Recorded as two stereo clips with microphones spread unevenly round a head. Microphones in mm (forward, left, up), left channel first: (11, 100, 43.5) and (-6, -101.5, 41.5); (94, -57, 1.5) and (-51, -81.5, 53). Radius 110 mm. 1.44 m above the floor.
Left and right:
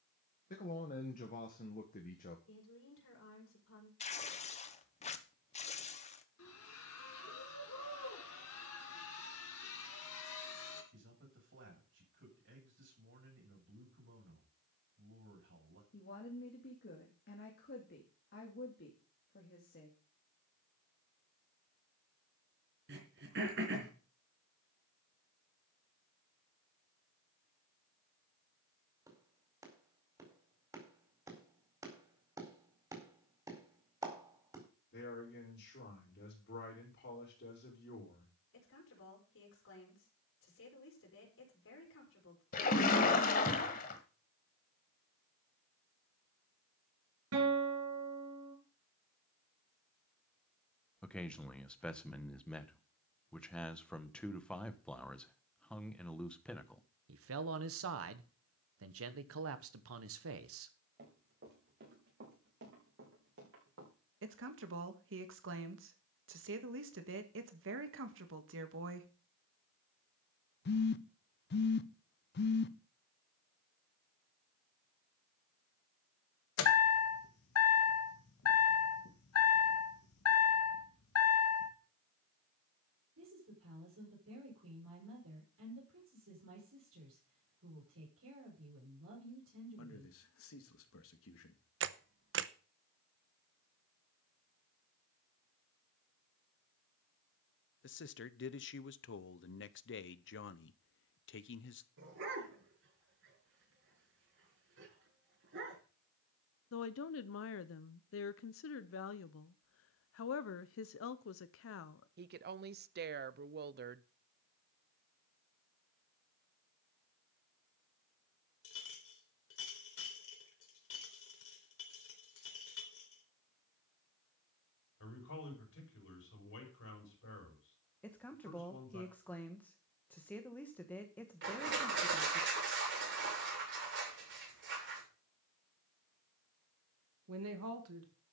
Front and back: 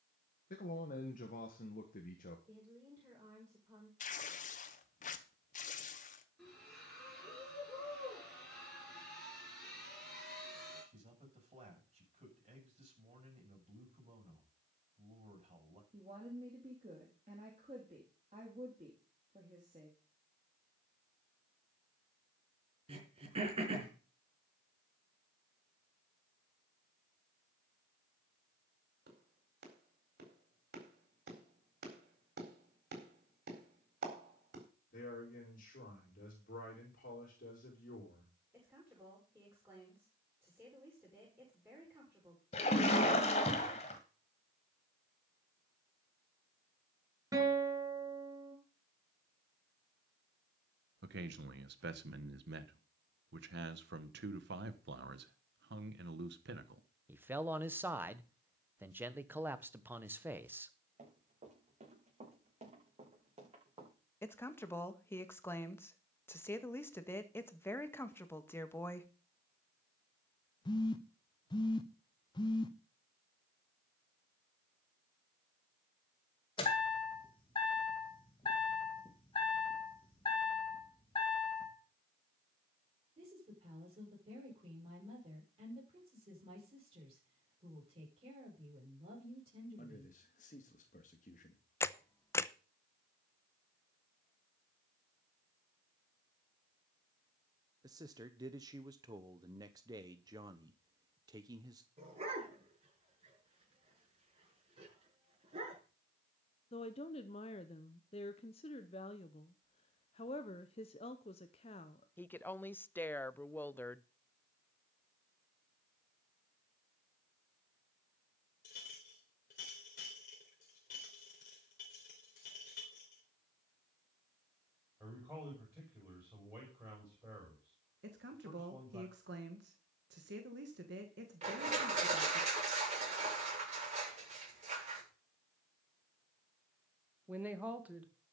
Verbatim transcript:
Piccolo and Javasan looked at each other. It leaned her arms upon. He's up at the flat. She cooked eggs this morning in a blue kimono. Lord, how lucky. He wanted me to be good, and I could be. I would be, for his sake. They are again enshrined, as bright and polished as of yore. It's comfortable, he exclaims. To say the least of it, it's very comfortable. Occasionally, a specimen is met, which has from two to five flowers hung in a loose pinnacle. He fell on his side, then gently collapsed upon his face. It's comfortable, he exclaims. To say the least of it, it's very comfortable, dear boy. This is the palace of the Fairy Queen, my mother, and the princesses, my sisters, who will take care of you and love you tenderly. Under this ceaseless persecution. The sister did as she was told, and next day Johnny, taking his... Though I don't admire them, they are considered valuable. However, his elk was a cow. He could only stare, bewildered. I recall in particular some white-crowned sparrows. It's comfortable, he I... exclaims. To say the least of it, it's very comfortable. When they halted,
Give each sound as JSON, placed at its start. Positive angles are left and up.
{"t": 0.5, "sound": "a man speaking", "azimuth_deg": 35, "distance_m": 1.5}
{"t": 2.5, "sound": "a woman speaking", "azimuth_deg": 110, "distance_m": 5.0}
{"t": 4.0, "sound": "tearing paper", "azimuth_deg": 25, "distance_m": 1.1}
{"t": 6.4, "sound": "a splash", "azimuth_deg": 105, "distance_m": 3.5}
{"t": 10.9, "sound": "a man speaking", "azimuth_deg": -130, "distance_m": 7.5}
{"t": 15.9, "sound": "a woman speaking", "azimuth_deg": 125, "distance_m": 2.5}
{"t": 22.9, "sound": "throat clearing", "azimuth_deg": -135, "distance_m": 4.0}
{"t": 29.1, "sound": "a clap", "azimuth_deg": -170, "distance_m": 4.5}
{"t": 34.9, "sound": "a man speaking", "azimuth_deg": 45, "distance_m": 5.0}
{"t": 38.5, "sound": "a woman speaking", "azimuth_deg": 110, "distance_m": 5.5}
{"t": 42.5, "sound": "a splash", "azimuth_deg": 75, "distance_m": 1.4}
{"t": 47.3, "sound": "a guitar", "azimuth_deg": -110, "distance_m": 6.0}
{"t": 51.0, "sound": "a man speaking", "azimuth_deg": 170, "distance_m": 1.0}
{"t": 57.1, "sound": "a man speaking", "azimuth_deg": -90, "distance_m": 1.2}
{"t": 61.0, "sound": "running footsteps", "azimuth_deg": -140, "distance_m": 7.0}
{"t": 64.2, "sound": "a woman speaking", "azimuth_deg": -65, "distance_m": 1.7}
{"t": 70.7, "sound": "a phone buzzing", "azimuth_deg": 55, "distance_m": 0.7}
{"t": 76.6, "sound": "a chime", "azimuth_deg": 75, "distance_m": 1.8}
{"t": 83.2, "sound": "a woman speaking", "azimuth_deg": -120, "distance_m": 5.5}
{"t": 89.8, "sound": "a man speaking", "azimuth_deg": 60, "distance_m": 1.9}
{"t": 91.8, "sound": "a camera shutter", "azimuth_deg": -75, "distance_m": 0.6}
{"t": 97.8, "sound": "a man speaking", "azimuth_deg": 110, "distance_m": 0.8}
{"t": 102.0, "sound": "a dog barking", "azimuth_deg": -130, "distance_m": 6.5}
{"t": 106.7, "sound": "a woman speaking", "azimuth_deg": 65, "distance_m": 0.6}
{"t": 112.2, "sound": "a woman speaking", "azimuth_deg": -60, "distance_m": 0.6}
{"t": 118.6, "sound": "a clink", "azimuth_deg": 60, "distance_m": 4.0}
{"t": 125.0, "sound": "a man speaking", "azimuth_deg": 110, "distance_m": 6.0}
{"t": 128.0, "sound": "a woman speaking", "azimuth_deg": 170, "distance_m": 1.3}
{"t": 131.4, "sound": "crushing", "azimuth_deg": -130, "distance_m": 7.0}
{"t": 137.3, "sound": "a woman speaking", "azimuth_deg": -90, "distance_m": 1.9}